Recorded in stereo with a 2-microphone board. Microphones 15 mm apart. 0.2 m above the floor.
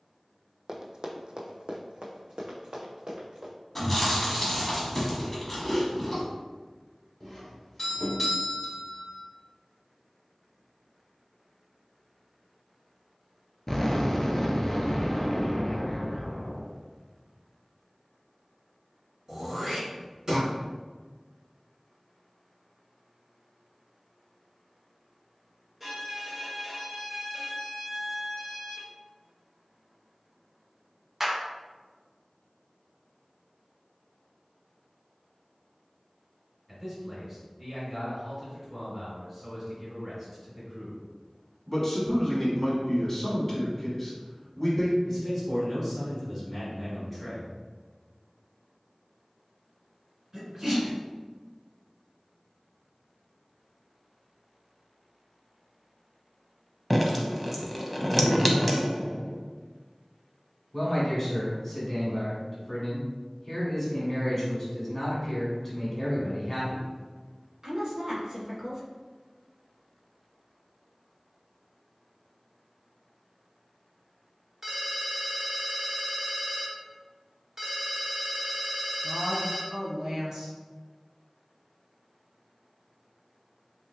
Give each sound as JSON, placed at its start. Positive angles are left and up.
{"t": 0.7, "sound": "running footsteps", "side_deg": -35, "distance_m": 0.6}
{"t": 3.8, "sound": "chewing", "side_deg": 10, "distance_m": 1.2}
{"t": 7.2, "sound": "a doorbell", "side_deg": 10, "distance_m": 1.6}
{"t": 13.7, "sound": "an explosion", "side_deg": 30, "distance_m": 0.7}
{"t": 19.3, "sound": "throat clearing", "side_deg": -40, "distance_m": 2.0}
{"t": 25.8, "sound": "a violin", "side_deg": -15, "distance_m": 1.3}
{"t": 31.2, "sound": "a clap", "side_deg": -30, "distance_m": 1.3}
{"t": 36.7, "sound": "a man speaking", "side_deg": -10, "distance_m": 1.6}
{"t": 41.7, "sound": "a man speaking", "side_deg": 10, "distance_m": 1.3}
{"t": 45.0, "sound": "a man speaking", "side_deg": -20, "distance_m": 1.4}
{"t": 50.3, "sound": "a sneeze", "side_deg": -35, "distance_m": 1.8}
{"t": 56.9, "sound": "dripping", "side_deg": -10, "distance_m": 0.6}
{"t": 60.7, "sound": "a man speaking", "side_deg": 10, "distance_m": 1.5}
{"t": 67.6, "sound": "a woman speaking", "side_deg": -50, "distance_m": 1.5}
{"t": 74.6, "sound": "a ringtone", "side_deg": -20, "distance_m": 1.2}
{"t": 79.0, "sound": "a woman speaking", "side_deg": -40, "distance_m": 1.4}